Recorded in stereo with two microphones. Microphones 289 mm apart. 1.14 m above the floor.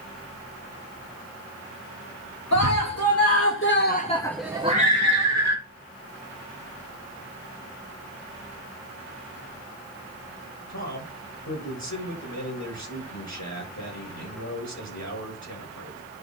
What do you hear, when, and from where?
2.5 s a scream: 65° left (ahead or behind), 2 m; by 5.6 s 55° right (ahead or behind), 1.5 m
10.7 s a man speaking: 70° left (ahead or behind), 6 m